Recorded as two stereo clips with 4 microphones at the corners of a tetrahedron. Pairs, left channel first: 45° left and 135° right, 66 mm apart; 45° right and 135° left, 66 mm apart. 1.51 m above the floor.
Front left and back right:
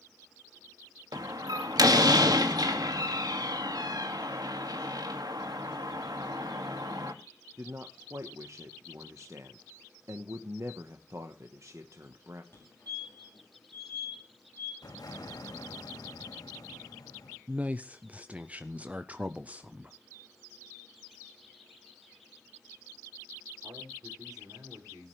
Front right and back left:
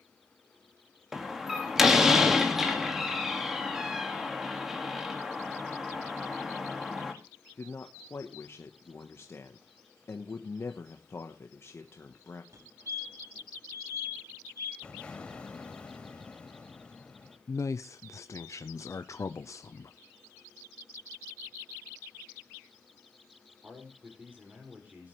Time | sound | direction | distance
1.1 | a door slam | 140° right | 2 m
7.6 | a man speaking | 95° right | 1.2 m
12.5 | a fire alarm | 95° left | 6 m
14.8 | an explosion | 30° left | 3.5 m
17.5 | a man speaking | 70° right | 0.6 m
23.6 | a man speaking | 160° right | 5.5 m